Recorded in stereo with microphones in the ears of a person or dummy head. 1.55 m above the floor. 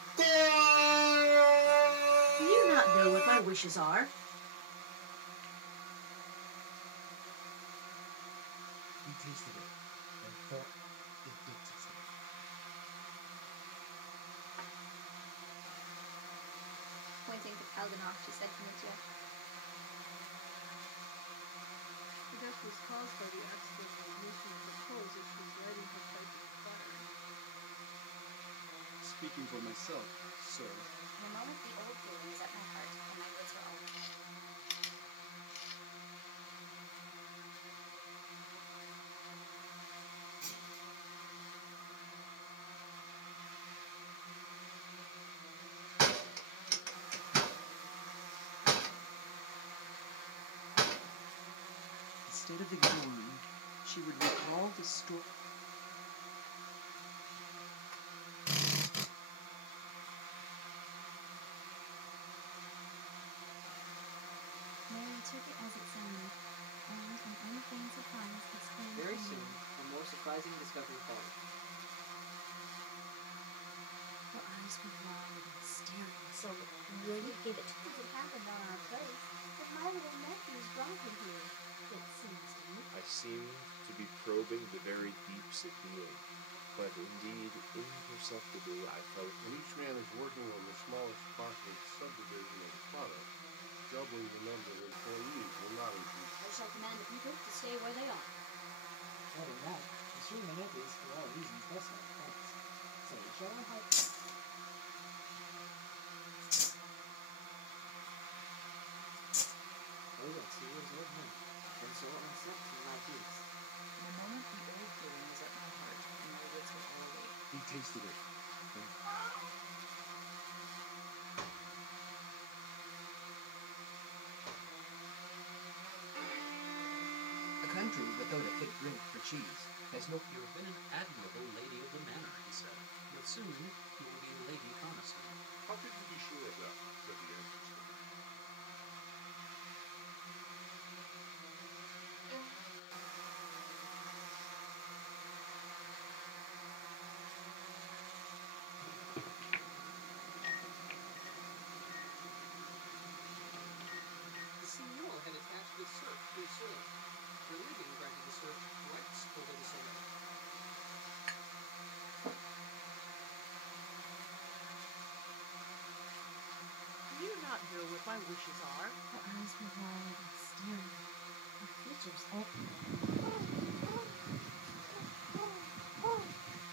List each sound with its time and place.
0.2 s a shout: 70° right (ahead or behind), 1.0 m; by 3.4 s 45° right (ahead or behind), 3.5 m
2.4 s a woman speaking: 55° right (ahead or behind), 2 m
9.1 s a man speaking: 75° right (ahead or behind), 1.1 m
14.6 s a thud: 60° right (ahead or behind), 2 m
17.3 s a woman speaking: 55° right (ahead or behind), 2.0 m
22.3 s a woman speaking: 60° left (ahead or behind), 0.7 m
29.0 s a man speaking: 60° right (ahead or behind), 1.2 m
31.2 s a woman speaking: 50° right (ahead or behind), 3 m
33.9 s chewing: 35° left (ahead or behind), 0.8 m
40.4 s a clunk: 70° right (ahead or behind), 3 m
46.0 s a door slam: 70° right (ahead or behind), 1.3 m
52.3 s a woman speaking: 70° left (ahead or behind), 0.6 m
54.2 s a gunshot: 45° right (ahead or behind), 1.7 m
58.5 s a drill: 10° left (ahead or behind), 1.0 m
64.9 s a woman speaking: 70° right (ahead or behind), 1.3 m
68.9 s a man speaking: 45° right (ahead or behind), 3 m
74.3 s a woman speaking: 70° right (ahead or behind), 1.4 m
76.3 s a woman speaking: 15° left (ahead or behind), 1.0 m
77.8 s a woman speaking: 65° right (ahead or behind), 1.1 m
82.9 s a man speaking: 55° right (ahead or behind), 0.9 m
89.4 s a man speaking: 70° right (ahead or behind), 1.6 m
96.4 s a woman speaking: 65° right (ahead or behind), 1.7 m
99.3 s a man speaking: 35° right (ahead or behind), 1.8 m
103.9 s crumpling: 50° left (ahead or behind), 0.9 m
110.2 s a man speaking: 45° right (ahead or behind), 2.5 m
114.0 s a woman speaking: 65° right (ahead or behind), 0.9 m
117.5 s a man speaking: 5° left (ahead or behind), 0.6 m
119.0 s a cat meowing: 55° right (ahead or behind), 2.5 m
121.4 s a thud: 40° right (ahead or behind), 2.5 m
126.1 s a violin: 50° right (ahead or behind), 1.8 m
127.6 s a man speaking: 75° right (ahead or behind), 1.7 m
130.3 s a man speaking: 80° right, 1.7 m
135.7 s a man speaking: 60° right (ahead or behind), 1.9 m
142.3 s a violin: 50° right (ahead or behind), 2 m
148.8 s a microwave: 30° left (ahead or behind), 1.0 m
154.6 s a man speaking: 60° right (ahead or behind), 3.5 m
161.3 s tapping: 40° right (ahead or behind), 1.2 m
167.1 s a woman speaking: 10° right (ahead or behind), 0.8 m
169.1 s a woman speaking: 20° right (ahead or behind), 1.3 m
172.5 s a bird: 55° right (ahead or behind), 0.6 m